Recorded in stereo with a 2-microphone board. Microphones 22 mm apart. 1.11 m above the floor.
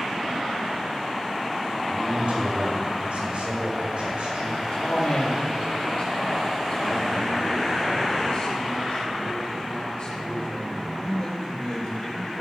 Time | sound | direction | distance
1.9 | a man speaking | 70° right (ahead or behind) | 3.5 m
4.6 | a man speaking | 55° left (ahead or behind) | 3 m
11.0 | a man speaking | 30° left (ahead or behind) | 4 m